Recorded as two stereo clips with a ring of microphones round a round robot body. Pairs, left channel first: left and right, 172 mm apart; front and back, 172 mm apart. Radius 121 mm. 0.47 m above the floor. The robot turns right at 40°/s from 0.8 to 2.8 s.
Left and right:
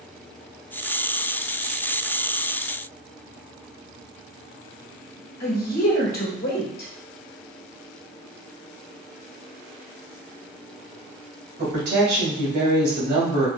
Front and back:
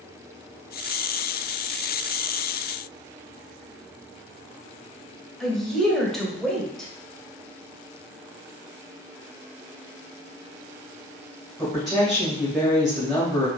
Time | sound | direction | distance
5.4 | a woman speaking | 90° left | 1.6 m
11.6 | a woman speaking | 90° right | 2.0 m